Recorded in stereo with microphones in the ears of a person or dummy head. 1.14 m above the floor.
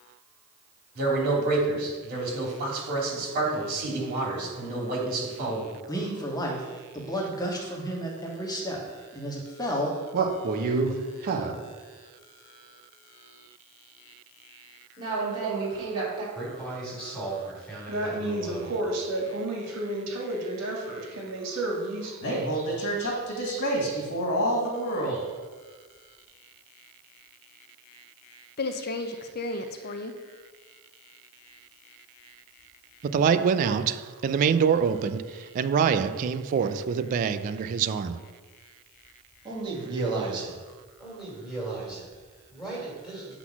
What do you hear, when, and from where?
0.9 s a man speaking: 55° right (ahead or behind), 3.5 m
5.9 s a man speaking: 15° left (ahead or behind), 1.3 m
10.1 s a man speaking: 50° right (ahead or behind), 1.1 m
15.0 s a woman speaking: 25° right (ahead or behind), 3.5 m
16.4 s a man speaking: 5° left (ahead or behind), 3.5 m
17.9 s a woman speaking: 75° right (ahead or behind), 2 m
22.2 s a man speaking: 60° left (ahead or behind), 2 m
28.6 s a woman speaking: 50° left (ahead or behind), 0.6 m
33.0 s a man speaking: 45° right (ahead or behind), 0.5 m
39.5 s a man speaking: 30° right (ahead or behind), 2 m
41.0 s a man speaking: centre (ahead or behind), 3.5 m